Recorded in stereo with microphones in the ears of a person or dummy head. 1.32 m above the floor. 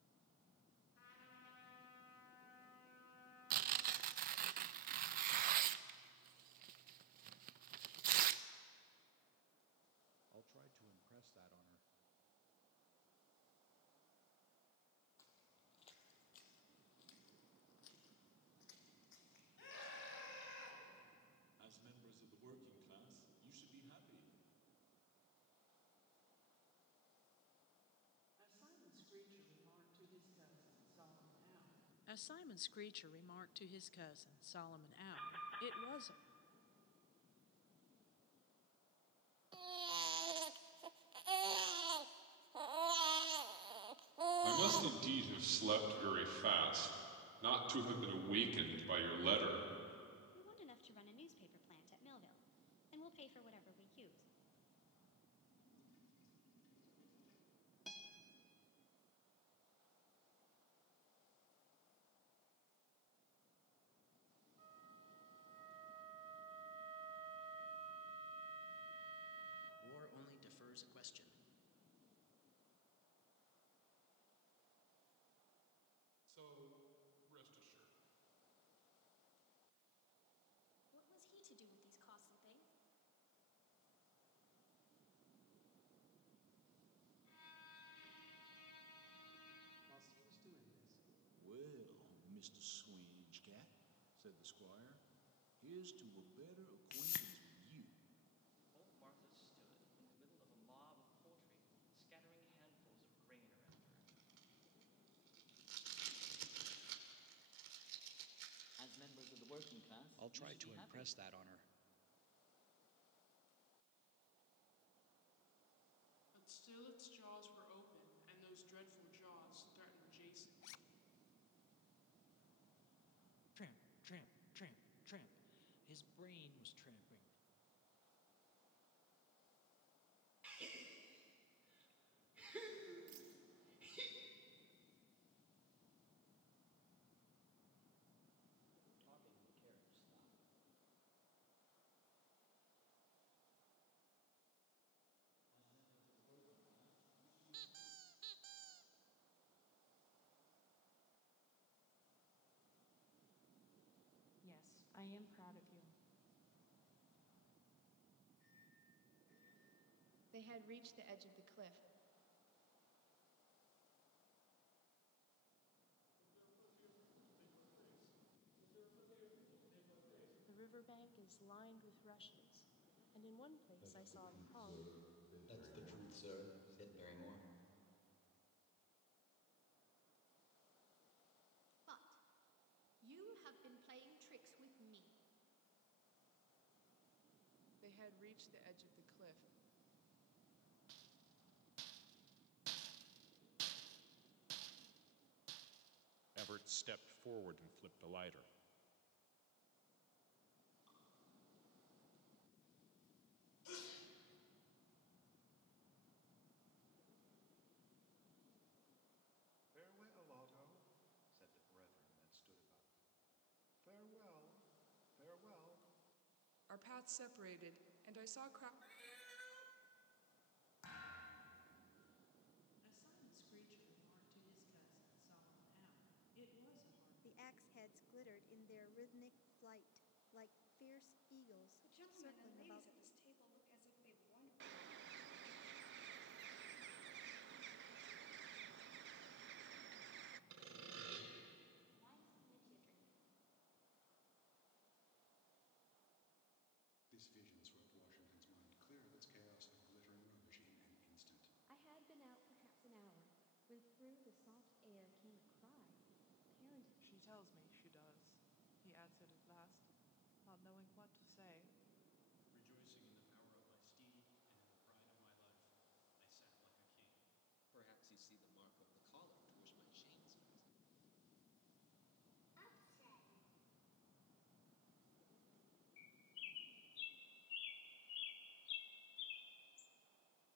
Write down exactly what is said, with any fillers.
I'll try to impress that on her. As members of the working class, you should be happy. As Simon Screecher remarked to his cousin, Solomon Owl, it was a... I must indeed have slept very fast, not to have been awakened by your letter. We want enough to run a newspaper plant at Millville, and we'll pay for whatever we use. War only defers a question. So, rest assured. What was he to do with these costly things? Whilst he was doing this. Well, Mister Swangecat, said the squire, here's to a better acquaintance with you. Old Martha stood in the middle of a mob of poultry, scattering handfuls of grain around her. As members of the working class, I'll try to impress that on her. But still its jaws were open, and those dreadful jaws threatened Jason. Tramp, tramp, tramp, tramp. His brain was tramping. Yes, I am proud of you. They had reached the edge of the cliff. The riverbank is lined with rushes, and in one place I saw them hung. That's the truth, sir, said Barrymore. But you have been playing tricks with me. They had reached the edge of the cliff. Everett stepped forward and flipped the lighter. Farewell, Otto, said the brethren that stood about. Farewell, farewell. Our paths separated, and I saw crowd. As Simon Screecher remarked to his cousin, Solomon Owl, it was a hard. The axe heads glittered in their rhythmic flight, like fierce eagles. The gentlemen and ladies at this table look as if they've wondered. This vision swept Washington's mind clear of its chaos and glittering rubbish in an instant. I had been out perhaps an hour, when through the soft air came a cry. Apparent. She tells me she does, he answered at last, not knowing what to say. Rejoicing in the power of my steed and in the pride of my life, I sat like a king. Perhaps you see the mark of the collar to which my chains are.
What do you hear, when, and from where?
0.9 s a trumpet: 65° left (ahead or behind), 5.5 m
3.5 s tearing paper: 45° right (ahead or behind), 0.6 m
10.3 s a man speaking: 50° right (ahead or behind), 0.7 m
15.2 s footsteps: 15° left (ahead or behind), 2.5 m; by 20.2 s 60° left (ahead or behind), 5.5 m
19.6 s a scream: 70° left (ahead or behind), 7 m
21.6 s a man speaking: 55° right (ahead or behind), 3.5 m
28.4 s a woman speaking: 10° right (ahead or behind), 4 m
32.1 s a woman speaking: 45° left (ahead or behind), 0.5 m
35.1 s an alarm: 5° left (ahead or behind), 3 m
39.5 s a baby crying: 25° right (ahead or behind), 0.6 m
44.4 s a man speaking: 45° right (ahead or behind), 3 m
50.3 s a woman speaking: 35° left (ahead or behind), 1.1 m
55.5 s a splash: 65° left (ahead or behind), 4 m
57.9 s a guitar: centre (ahead or behind), 2.5 m
64.6 s a flute: 35° right (ahead or behind), 2.5 m
69.8 s a man speaking: 65° left (ahead or behind), 1.8 m
76.3 s a man speaking: 75° right (ahead or behind), 5 m
80.9 s a woman speaking: 65° left (ahead or behind), 1.7 m
87.2 s a violin: 80° left, 8.5 m
89.9 s a man speaking: 20° right (ahead or behind), 4 m
91.4 s a man speaking: 70° right (ahead or behind), 1.6 m
96.9 s a whoosh: 45° left (ahead or behind), 0.7 m
98.7 s a man speaking: 5° left (ahead or behind), 3 m
103.7 s tape being pulled: 75° right (ahead or behind), 2.5 m
108.8 s a man speaking: 10° left (ahead or behind), 1.7 m
110.2 s a man speaking: 40° right (ahead or behind), 0.7 m
116.3 s a woman speaking: 75° left (ahead or behind), 2.5 m
120.6 s a zipper: 65° left (ahead or behind), 0.6 m
123.6 s a man speaking: 45° left (ahead or behind), 1.0 m
130.4 s a gasp: 10° right (ahead or behind), 4.5 m
133.1 s a dropped coin: 45° right (ahead or behind), 4 m
138.9 s a man speaking: 35° right (ahead or behind), 2.5 m
145.5 s a man speaking: 50° left (ahead or behind), 5 m
147.5 s a squeak: 35° right (ahead or behind), 0.6 m
154.4 s a woman speaking: 20° left (ahead or behind), 1.4 m
158.4 s a microwave: 40° left (ahead or behind), 9.5 m
160.3 s a woman speaking: 55° right (ahead or behind), 1.6 m
166.2 s a man speaking: 85° left, 6 m
168.6 s a man speaking: 55° left (ahead or behind), 9 m
170.5 s a woman speaking: 30° left (ahead or behind), 0.9 m
173.8 s a man speaking: 30° left (ahead or behind), 4.5 m
175.5 s a man speaking: 35° left (ahead or behind), 5 m
181.9 s a woman speaking: 55° right (ahead or behind), 1.7 m
187.8 s a woman speaking: 60° right (ahead or behind), 1.0 m
190.9 s a rattle: 75° right (ahead or behind), 0.7 m
196.3 s a man speaking: 50° right (ahead or behind), 0.6 m
200.9 s dripping: 30° left (ahead or behind), 7 m
203.7 s a sneeze: 80° left, 4.5 m
209.7 s a man speaking: 10° right (ahead or behind), 2.5 m
216.7 s a woman speaking: 65° right (ahead or behind), 1.2 m
218.8 s a cat meowing: centre (ahead or behind), 1.3 m
220.8 s a thud: 75° left (ahead or behind), 9.5 m
222.8 s a woman speaking: 75° left (ahead or behind), 2.5 m
227.2 s a woman speaking: 55° left (ahead or behind), 0.6 m
231.8 s a woman speaking: 50° left (ahead or behind), 3 m
234.6 s a bird: 50° right (ahead or behind), 0.7 m
240.5 s sawing: 75° right (ahead or behind), 6 m
241.9 s a woman speaking: 10° left (ahead or behind), 5 m
247.1 s a man speaking: 45° left (ahead or behind), 3.5 m
251.7 s a woman speaking: centre (ahead or behind), 1.4 m
257.0 s a woman speaking: 15° left (ahead or behind), 1.0 m
262.5 s a man speaking: 80° left, 3 m
267.7 s a man speaking: 60° left (ahead or behind), 2 m
272.6 s a child speaking: 15° left (ahead or behind), 3.5 m
276.0 s a bird: 65° left (ahead or behind), 2.5 m